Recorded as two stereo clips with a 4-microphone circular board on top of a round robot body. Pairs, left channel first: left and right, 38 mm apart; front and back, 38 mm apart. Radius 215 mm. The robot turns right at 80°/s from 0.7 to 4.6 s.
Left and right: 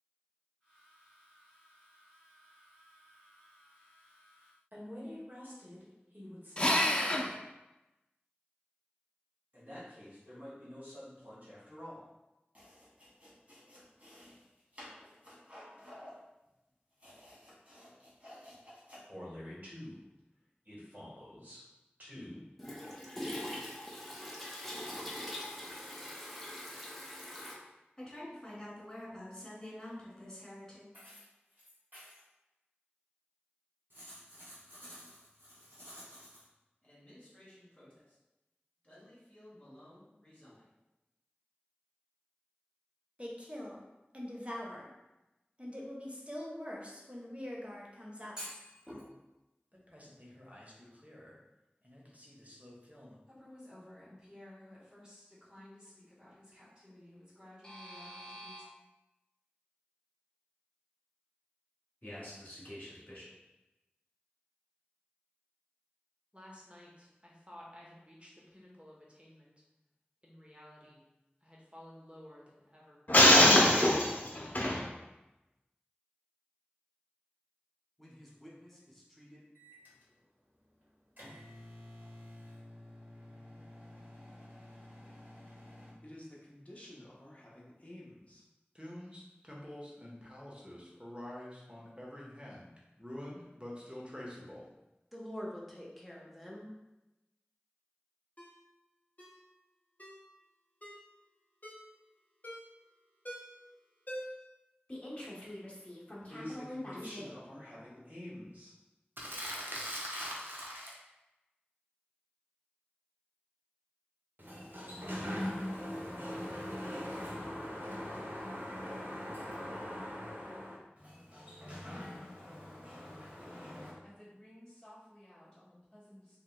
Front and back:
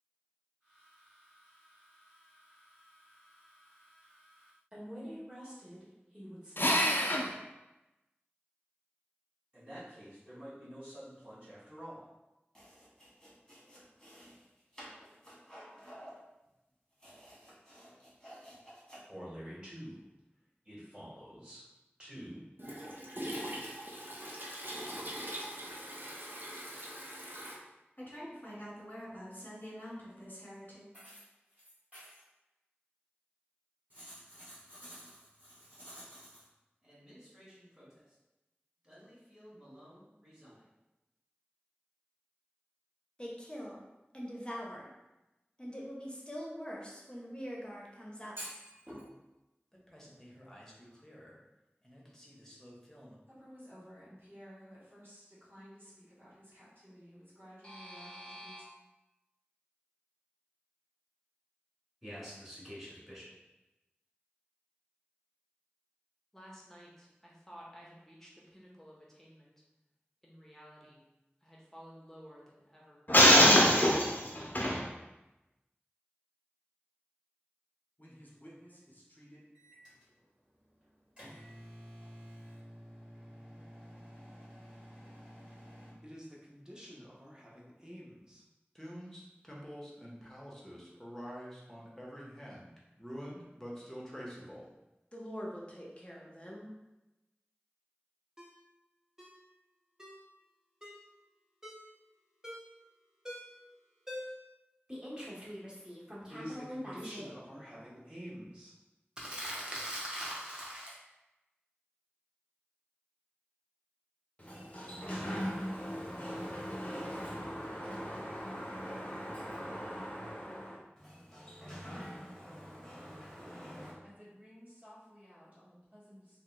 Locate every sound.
4.7 s a woman speaking: 115° right, 1.5 m
6.6 s a drill: 25° left, 0.5 m
9.5 s a man speaking: 135° right, 1.9 m
12.6 s chopping: 70° right, 1.4 m
19.1 s a man speaking: 120° right, 1.8 m
22.6 s a toilet flushing: 175° left, 0.8 m
28.0 s a woman speaking: 15° left, 1.3 m
30.9 s keys jangling: 130° right, 1.7 m
33.9 s writing: 125° right, 0.7 m
36.8 s a man speaking: 125° left, 1.8 m
43.2 s a woman speaking: 55° right, 0.9 m
48.4 s a clunk: 160° right, 1.8 m
49.7 s a man speaking: 75° right, 1.0 m
53.3 s a woman speaking: 155° right, 1.9 m
57.6 s a buzzer: 40° left, 1.3 m
62.0 s a man speaking: 100° left, 1.7 m
66.3 s a woman speaking: 75° right, 0.9 m
73.1 s breaking glass: 45° left, 0.7 m
78.0 s a man speaking: straight ahead, 1.2 m
79.5 s a microwave: 120° right, 1.9 m
86.0 s a man speaking: 115° left, 1.0 m
88.8 s a man speaking: 70° right, 1.0 m
95.1 s a woman speaking: 5° right, 0.9 m
98.4 s a ringtone: 105° left, 0.9 m
104.9 s a woman speaking: 125° left, 1.3 m
106.3 s a man speaking: 120° right, 1.8 m
109.2 s crumpling: 115° right, 0.7 m
114.4 s a sliding door: 60° right, 0.6 m
121.0 s a sliding door: 80° right, 1.2 m
124.0 s a woman speaking: 150° left, 1.5 m